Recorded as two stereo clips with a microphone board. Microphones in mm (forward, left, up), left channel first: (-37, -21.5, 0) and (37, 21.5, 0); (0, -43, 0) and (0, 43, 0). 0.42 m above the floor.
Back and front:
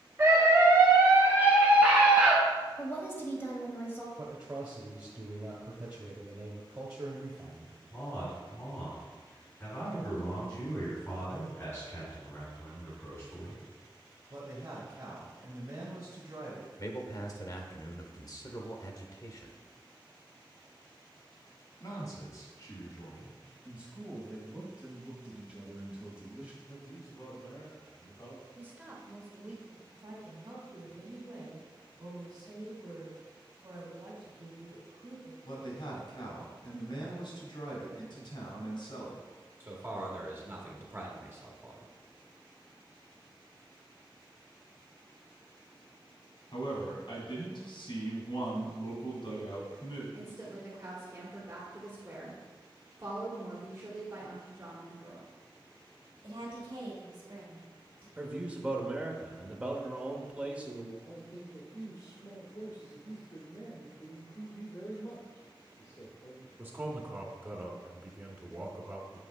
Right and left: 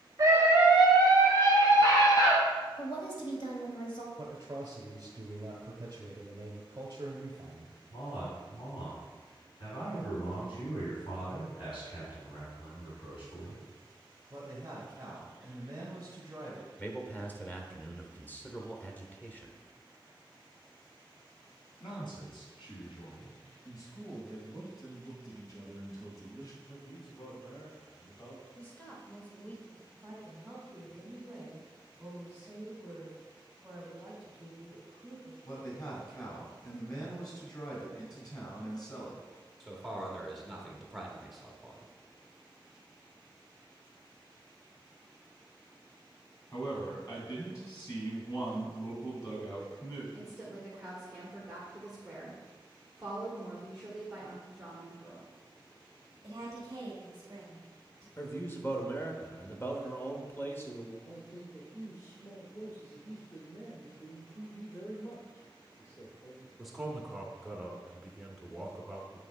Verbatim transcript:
But what is to be done with the result? What atrocities do we not perpetuate in the name of culture and refinement? Maud, Maud, have I ever wronged you or your father? Asked Captain Rathbone reproachfully. But they had a cow, and the man was to drive it. Mabel passed an afternoon of considerable agitation. Nonsense, she rejoined. In school, they looked and looked at each other until delicious cookies brought back about. We stopped once a week to try to help you in any way, or would say a word, or I would like to give you a clue. But they had a cow, and the man was to drive it into town and sell it. So far, there is nothing to pride myself on. However, I didn't see one local dugout committed. Instantly, the crowd scampered back to the square, followed more leisurely by Uncle John and Pearl. It had decayed in the spring. Her views about America and about her own place in the world. I think that these small voices of Eastern men would improve me very much, he said. Raskolnikov got up and began to walk about the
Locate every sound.
0.2 s a scream: 70° left, 1.0 m; by 2.4 s 55° right, 2 m
2.8 s a woman speaking: 90° right, 1.7 m
4.2 s a man speaking: 65° left, 1.1 m
7.9 s a man speaking: 90° right, 3 m
14.3 s a man speaking: 55° left, 1.6 m
16.8 s a man speaking: 150° right, 0.9 m
21.8 s a man speaking: 100° right, 3 m
23.6 s a man speaking: 50° right, 2.0 m
26.7 s a man speaking: 110° right, 3 m
28.6 s a woman speaking: 30° right, 1.4 m
29.9 s a woman speaking: 5° left, 2.5 m
35.5 s a man speaking: 130° right, 2.5 m
39.6 s a man speaking: 5° left, 1.3 m
46.5 s a man speaking: 135° right, 3 m
50.1 s a woman speaking: 20° left, 1.6 m
56.2 s a woman speaking: 45° left, 1.9 m
58.2 s a man speaking: 40° right, 1.0 m
61.0 s a man speaking: 125° right, 1.1 m
66.6 s a man speaking: 10° left, 1.0 m